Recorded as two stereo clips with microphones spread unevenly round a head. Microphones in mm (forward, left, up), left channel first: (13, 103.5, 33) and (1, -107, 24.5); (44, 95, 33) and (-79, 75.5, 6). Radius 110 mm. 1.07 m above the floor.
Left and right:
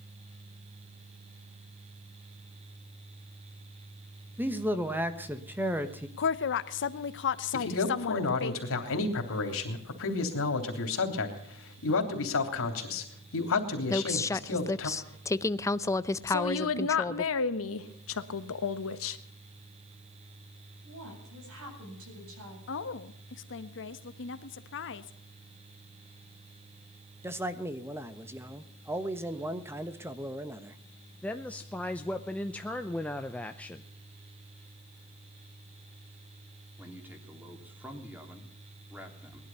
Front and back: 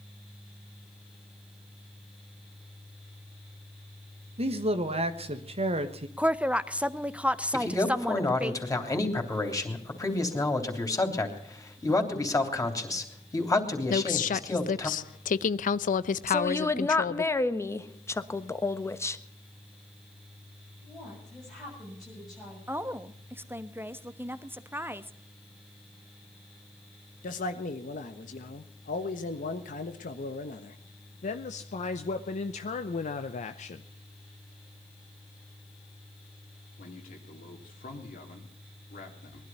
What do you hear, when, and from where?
4.4 s a man speaking: 170° right, 1.4 m
6.2 s a woman speaking: 115° left, 0.8 m
7.5 s a man speaking: 75° left, 3.5 m
13.9 s a woman speaking: 10° left, 0.6 m
16.3 s a woman speaking: 80° left, 1.3 m
20.8 s a woman speaking: 80° right, 8.5 m
22.7 s a woman speaking: 120° left, 1.2 m
27.2 s a man speaking: 15° right, 1.3 m
31.2 s a woman speaking: 5° left, 0.7 m
36.8 s a man speaking: 10° right, 3 m